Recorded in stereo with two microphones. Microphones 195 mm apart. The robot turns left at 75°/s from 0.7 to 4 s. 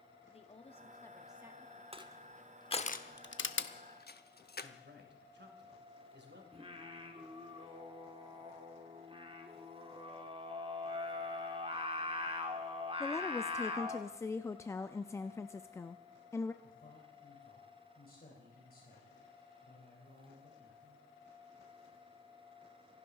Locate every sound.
0.3 s a woman speaking: 40° left, 1.6 m; by 1.8 s 40° right, 1.6 m
1.9 s crushing: 30° right (ahead or behind), 0.8 m; by 4.7 s 55° left (ahead or behind), 0.8 m
4.6 s a man speaking: 65° right (ahead or behind), 3 m
6.5 s singing: 30° right (ahead or behind), 1.5 m
13.0 s a woman speaking: 15° left (ahead or behind), 0.5 m
16.6 s a man speaking: 50° left (ahead or behind), 4 m